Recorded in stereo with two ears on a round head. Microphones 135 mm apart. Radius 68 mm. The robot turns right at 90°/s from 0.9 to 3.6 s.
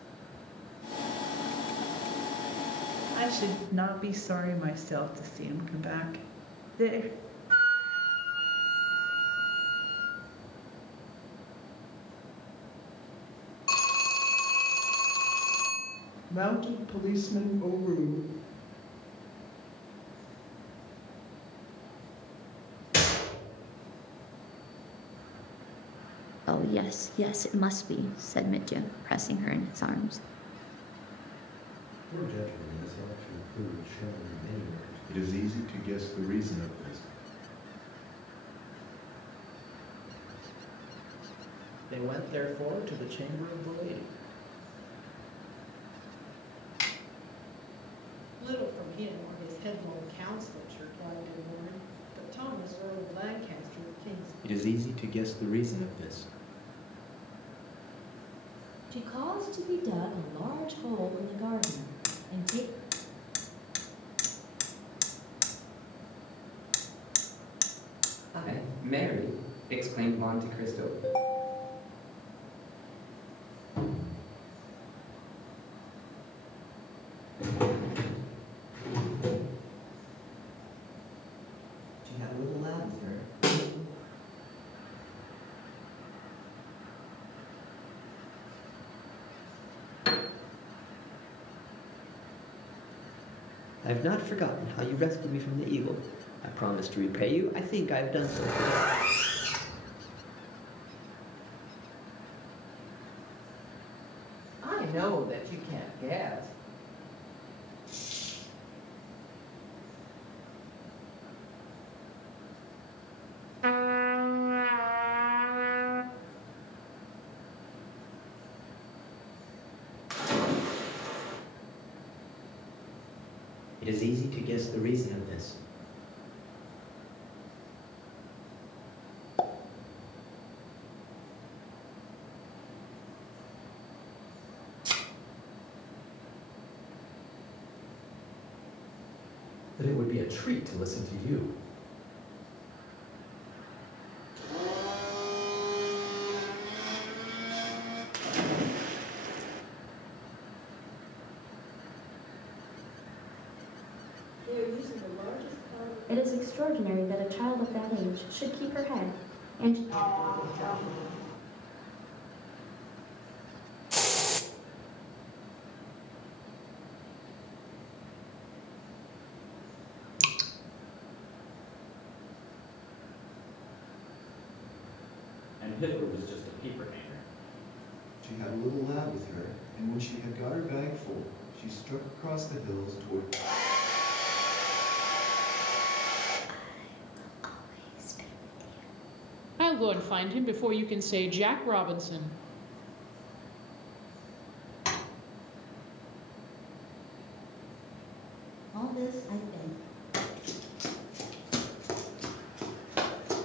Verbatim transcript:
I should not be sorry myself to see him come back. There. Mounted Policeman O'Roo. Oh, yes, yes, it must be, said Mitya, pressing her in his arms. Poor gentleman has not to include Sherman anywhere. It is easy to guess the reason of this. They went, therefore, to the chamber of the lady. Little from him or his headlong counsellors, replied Good Morning, but Thomas, Earl of Lancaster of King's. It is easy to guess the reason of this. To cause to be dug a large hole in the garden, and give I, Mary, exclaimed Monte Cristo. She had a little lad with her. I have not forgotten how you rescued me from the eagle. I promise to repay you. I think I have done so today. I know that you can't guess. It is easy to guess the reason of this. That it would be a treat to listen to you. It is extraordinary that a child of that age should keep her head and and Hitler was just a paper hanger. She had a little lad with her, and when she had got her bag full, she struck across the hills toward... I'll go and find him before you can say Jack Robinson. All this I beg.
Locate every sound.
3.1 s a woman speaking: 135° right, 1.1 m; by 7.1 s 95° right, 1.1 m
7.5 s a flute: 35° right (ahead or behind), 1.0 m
13.7 s a phone ringing: 30° left (ahead or behind), 0.8 m
16.3 s a woman speaking: 30° left (ahead or behind), 1.9 m
22.9 s a gunshot: 65° left (ahead or behind), 4.5 m
26.5 s a woman speaking: 75° left (ahead or behind), 0.5 m
32.1 s a man speaking: 60° left (ahead or behind), 5.5 m
35.1 s a man speaking: 5° right (ahead or behind), 1.4 m
41.9 s a man speaking: 50° right (ahead or behind), 1.0 m
46.8 s a snare drum: 45° left (ahead or behind), 2.5 m
48.4 s a woman speaking: 65° right (ahead or behind), 1.8 m
54.4 s a man speaking: 40° left (ahead or behind), 1.3 m
58.9 s a woman speaking: 35° right (ahead or behind), 1.7 m
61.6 s hammering: 85° left, 0.8 m
68.3 s a man speaking: 55° right (ahead or behind), 2.5 m
71.0 s a ringtone: 30° left (ahead or behind), 0.7 m
73.8 s a cupboard door: 25° left (ahead or behind), 3 m
77.4 s a drawer: 15° left (ahead or behind), 1.6 m
82.0 s a man speaking: 40° right (ahead or behind), 3.5 m
83.4 s a snare drum: 60° left (ahead or behind), 4.5 m
90.0 s a piano: 40° left (ahead or behind), 1.2 m
93.8 s a man speaking: 50° left (ahead or behind), 1.1 m
98.2 s a zipper: 15° left (ahead or behind), 1.6 m
104.6 s a woman speaking: 15° right (ahead or behind), 2 m
107.9 s a dropped coin: 45° left (ahead or behind), 4.5 m
113.6 s a trumpet: 60° right (ahead or behind), 0.6 m
120.1 s a splash: centre (ahead or behind), 2.5 m
123.8 s a man speaking: 50° left (ahead or behind), 4.5 m
129.4 s a pop: 35° left (ahead or behind), 0.6 m
134.8 s a thud: 30° right (ahead or behind), 1.1 m
139.8 s a man speaking: 35° left (ahead or behind), 2 m
144.4 s a blender: 40° right (ahead or behind), 4 m
148.1 s a splash: 55° right (ahead or behind), 0.7 m
154.5 s a woman speaking: 35° right (ahead or behind), 5 m
156.1 s a woman speaking: 15° right (ahead or behind), 1.5 m
159.9 s a sliding door: 50° left (ahead or behind), 0.9 m
163.9 s a hiss: centre (ahead or behind), 0.6 m
170.2 s dripping: 50° right (ahead or behind), 0.5 m
175.6 s a man speaking: 35° left (ahead or behind), 1.7 m
178.2 s a man speaking: 60° left (ahead or behind), 4.5 m
183.3 s a hair dryer: 65° left (ahead or behind), 1.7 m
186.5 s whispering: 75° left (ahead or behind), 2 m
189.6 s a woman speaking: 40° right (ahead or behind), 0.6 m
194.8 s tapping: 45° left (ahead or behind), 2.5 m
198.7 s a woman speaking: 30° left (ahead or behind), 2 m
200.1 s running footsteps: 55° left (ahead or behind), 2.5 m; by 203.4 s 20° right (ahead or behind), 3 m